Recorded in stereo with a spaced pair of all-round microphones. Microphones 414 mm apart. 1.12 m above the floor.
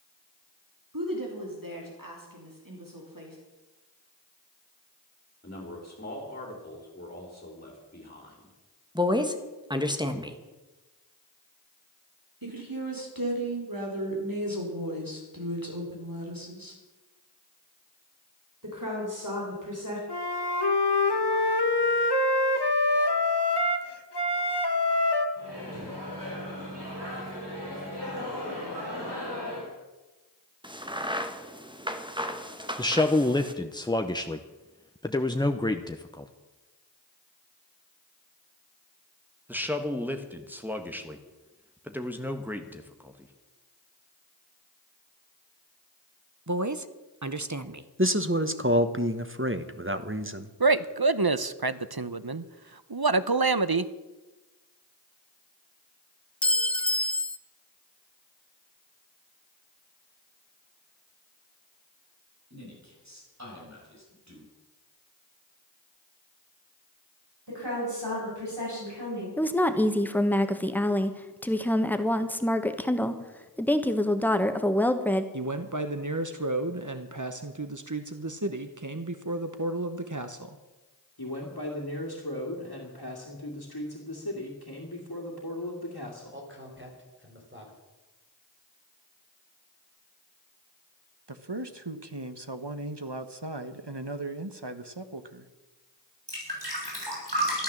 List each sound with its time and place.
0.9 s a woman speaking: 55° right (ahead or behind), 3 m
5.4 s a man speaking: 25° left (ahead or behind), 4 m
8.9 s a woman speaking: 10° right (ahead or behind), 1.5 m
12.4 s a woman speaking: 55° right (ahead or behind), 4.5 m
18.6 s a woman speaking: 50° right (ahead or behind), 3.5 m
20.1 s a flute: 75° left (ahead or behind), 1.3 m
25.4 s a microwave: 85° right, 4.5 m
30.6 s a crack: 10° right (ahead or behind), 1.2 m
32.8 s a man speaking: 10° left (ahead or behind), 0.7 m
39.5 s a man speaking: 5° right (ahead or behind), 1.3 m
46.5 s a woman speaking: 45° right (ahead or behind), 0.8 m
48.0 s a man speaking: 30° right (ahead or behind), 1.0 m
50.6 s a man speaking: 65° right (ahead or behind), 0.7 m
56.4 s a clink: 5° left (ahead or behind), 0.8 m
62.5 s a man speaking: 40° right (ahead or behind), 6 m
67.5 s a woman speaking: 85° right, 7 m
69.4 s a woman speaking: 5° left (ahead or behind), 1.2 m
75.3 s a man speaking: 45° right (ahead or behind), 0.9 m
81.2 s a man speaking: 60° left (ahead or behind), 2.5 m
86.3 s a man speaking: 30° right (ahead or behind), 4 m
91.3 s a man speaking: 80° right, 1.1 m
96.3 s dripping: 75° right (ahead or behind), 7 m